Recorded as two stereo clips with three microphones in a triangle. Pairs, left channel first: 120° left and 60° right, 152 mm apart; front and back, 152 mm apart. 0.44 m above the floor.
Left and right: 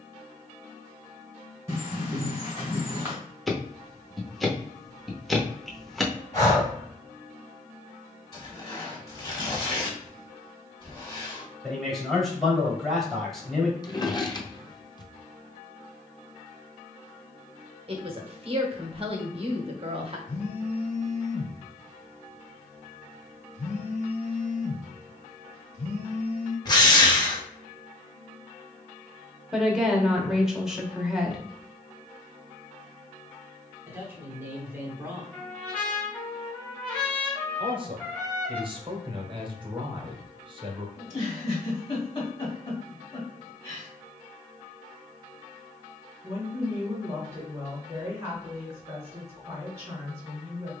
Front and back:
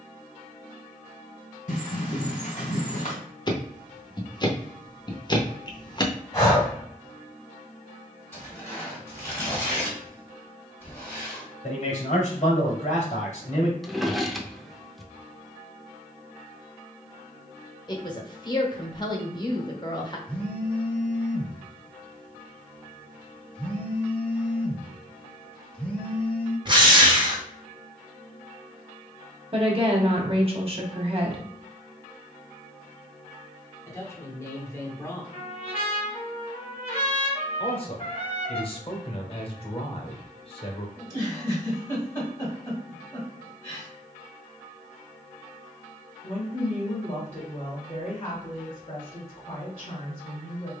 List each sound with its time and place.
1.7 s a bird: 5° left, 1.9 m
3.5 s ticking: 30° left, 0.6 m
6.3 s breathing: 60° left, 2 m
8.3 s tearing paper: 70° left, 1.9 m
11.6 s a man speaking: 30° left, 1.7 m
13.8 s a drawer: 90° left, 0.5 m
17.9 s a woman speaking: 40° right, 1.0 m
20.3 s a phone buzzing: 85° left, 1.0 m
26.6 s a drill: 155° left, 0.9 m
29.5 s a woman speaking: 145° right, 1.1 m
33.9 s a man speaking: 20° right, 1.2 m
35.3 s a trumpet: 45° left, 1.9 m
37.6 s a man speaking: 25° right, 1.0 m
41.0 s a giggle: 65° left, 1.6 m
46.2 s a woman speaking: 5° right, 1.5 m